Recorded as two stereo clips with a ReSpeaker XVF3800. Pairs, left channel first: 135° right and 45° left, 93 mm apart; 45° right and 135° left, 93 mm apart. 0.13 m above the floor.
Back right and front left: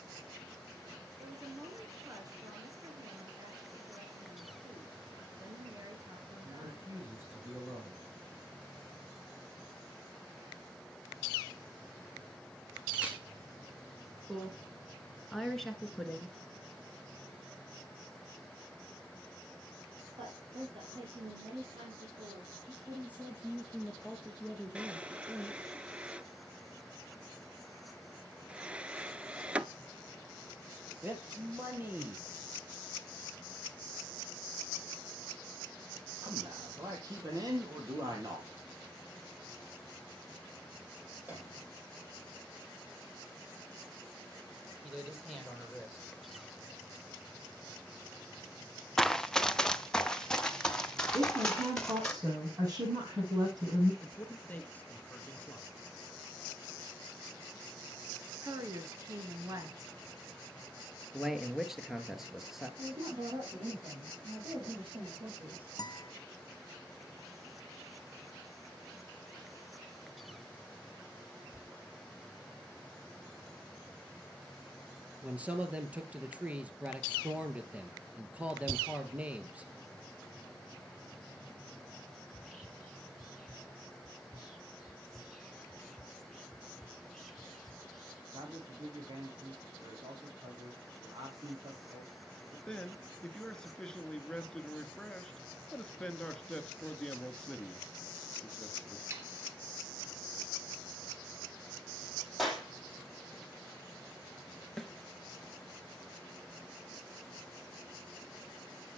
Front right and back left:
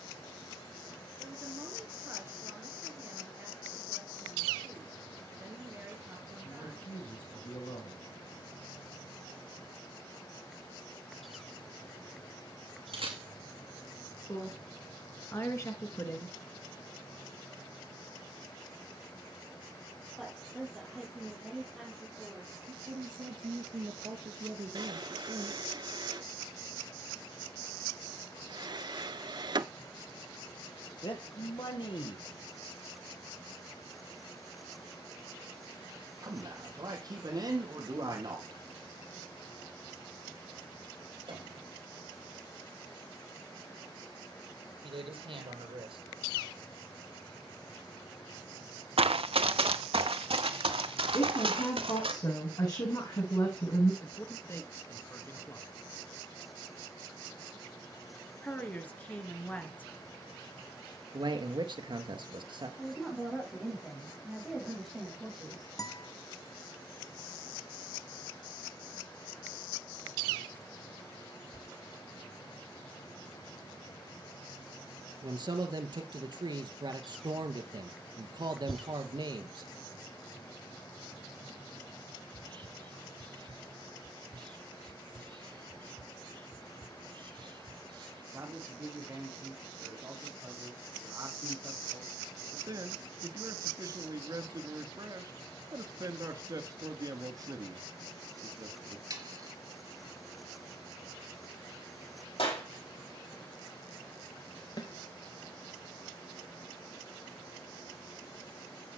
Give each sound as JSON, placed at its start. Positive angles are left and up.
{"t": 1.2, "sound": "a woman speaking", "azimuth_deg": 80, "distance_m": 2.5}
{"t": 6.4, "sound": "a man speaking", "azimuth_deg": -15, "distance_m": 7.0}
{"t": 12.9, "sound": "a camera shutter", "azimuth_deg": 120, "distance_m": 3.5}
{"t": 14.3, "sound": "a woman speaking", "azimuth_deg": -50, "distance_m": 1.9}
{"t": 20.2, "sound": "a woman speaking", "azimuth_deg": 50, "distance_m": 3.5}
{"t": 22.7, "sound": "a woman speaking", "azimuth_deg": 115, "distance_m": 2.5}
{"t": 24.8, "sound": "a drawer", "azimuth_deg": 120, "distance_m": 0.6}
{"t": 31.0, "sound": "a man speaking", "azimuth_deg": -20, "distance_m": 3.0}
{"t": 36.2, "sound": "a man speaking", "azimuth_deg": 90, "distance_m": 5.5}
{"t": 41.3, "sound": "a piano", "azimuth_deg": 115, "distance_m": 5.0}
{"t": 44.8, "sound": "a man speaking", "azimuth_deg": 130, "distance_m": 4.5}
{"t": 49.0, "sound": "running footsteps", "azimuth_deg": 140, "distance_m": 0.6}
{"t": 51.1, "sound": "a woman speaking", "azimuth_deg": -5, "distance_m": 8.0}
{"t": 54.0, "sound": "a man speaking", "azimuth_deg": -80, "distance_m": 1.2}
{"t": 58.4, "sound": "a woman speaking", "azimuth_deg": 20, "distance_m": 2.0}
{"t": 61.1, "sound": "a man speaking", "azimuth_deg": 130, "distance_m": 1.8}
{"t": 62.8, "sound": "a woman speaking", "azimuth_deg": 45, "distance_m": 5.5}
{"t": 65.8, "sound": "a guitar", "azimuth_deg": -90, "distance_m": 1.9}
{"t": 71.5, "sound": "a thud", "azimuth_deg": -30, "distance_m": 5.0}
{"t": 75.2, "sound": "a man speaking", "azimuth_deg": 115, "distance_m": 1.9}
{"t": 78.7, "sound": "a thud", "azimuth_deg": -5, "distance_m": 1.4}
{"t": 82.3, "sound": "whispering", "azimuth_deg": 140, "distance_m": 2.5}
{"t": 88.3, "sound": "a man speaking", "azimuth_deg": 80, "distance_m": 7.0}
{"t": 92.7, "sound": "a man speaking", "azimuth_deg": 145, "distance_m": 1.6}
{"t": 99.1, "sound": "sawing", "azimuth_deg": 100, "distance_m": 2.5}
{"t": 102.4, "sound": "a clap", "azimuth_deg": -45, "distance_m": 4.0}
{"t": 104.8, "sound": "a snare drum", "azimuth_deg": -50, "distance_m": 1.3}